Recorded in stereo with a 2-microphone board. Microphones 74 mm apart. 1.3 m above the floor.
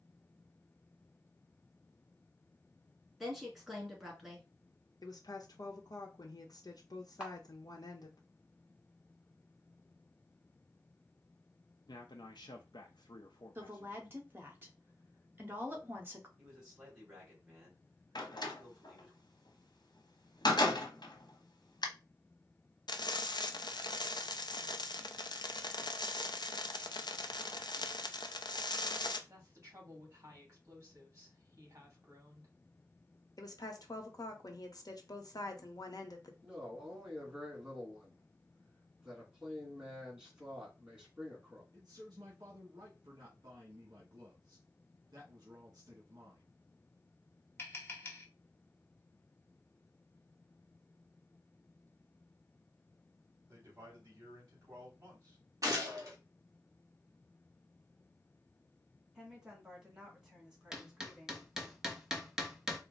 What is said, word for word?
Then she exclaimed abruptly. It was past twelve o'clock when he had stitched both sides and one end of... Nap and I shoved back three or four So passengers. The lad did that. And all at once a... He was a slightly ragged man. That skillfully was... That's the trouble with high explosives, he half groaned. It was past twelve o'clock when he had stitched both sides and one end of the... No, only a very little one, that a plain man's thought may spring across. It serves my father right for not buying me my gloves. That was wrong state of mind. They divided the year into twelve months. Henry Dunbar did not return his partner's greeting.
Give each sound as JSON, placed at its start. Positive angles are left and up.
{"t": 3.2, "sound": "a woman speaking", "side_deg": 0, "distance_m": 1.9}
{"t": 5.0, "sound": "a woman speaking", "side_deg": 60, "distance_m": 0.7}
{"t": 7.2, "sound": "a camera shutter", "side_deg": -15, "distance_m": 1.6}
{"t": 11.9, "sound": "a man speaking", "side_deg": 80, "distance_m": 0.6}
{"t": 13.6, "sound": "a woman speaking", "side_deg": -30, "distance_m": 1.2}
{"t": 16.4, "sound": "a man speaking", "side_deg": -15, "distance_m": 2.5}
{"t": 18.1, "sound": "a door slam", "side_deg": 70, "distance_m": 1.0}
{"t": 22.9, "sound": "frying", "side_deg": 75, "distance_m": 0.5}
{"t": 29.3, "sound": "a woman speaking", "side_deg": -40, "distance_m": 2.0}
{"t": 33.4, "sound": "a woman speaking", "side_deg": 55, "distance_m": 1.0}
{"t": 36.4, "sound": "a man speaking", "side_deg": -15, "distance_m": 2.5}
{"t": 41.7, "sound": "a man speaking", "side_deg": -50, "distance_m": 1.6}
{"t": 47.6, "sound": "tapping", "side_deg": 30, "distance_m": 1.1}
{"t": 53.5, "sound": "a man speaking", "side_deg": -35, "distance_m": 2.5}
{"t": 55.6, "sound": "a gunshot", "side_deg": -45, "distance_m": 1.6}
{"t": 59.1, "sound": "a woman speaking", "side_deg": -10, "distance_m": 2.0}
{"t": 60.7, "sound": "hammering", "side_deg": -10, "distance_m": 0.8}